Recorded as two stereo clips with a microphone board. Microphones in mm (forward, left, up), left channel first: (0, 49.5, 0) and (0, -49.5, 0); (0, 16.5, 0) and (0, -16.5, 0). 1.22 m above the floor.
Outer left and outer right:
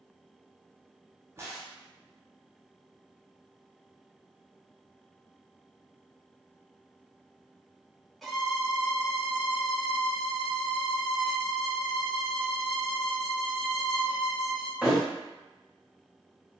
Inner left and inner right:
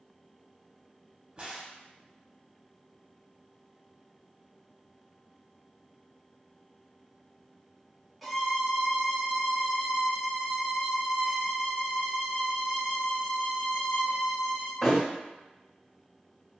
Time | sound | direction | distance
1.4 | a crack | 25° right (ahead or behind) | 0.6 m
8.2 | a violin | centre (ahead or behind) | 0.7 m
14.8 | a thud | 5° left (ahead or behind) | 1.4 m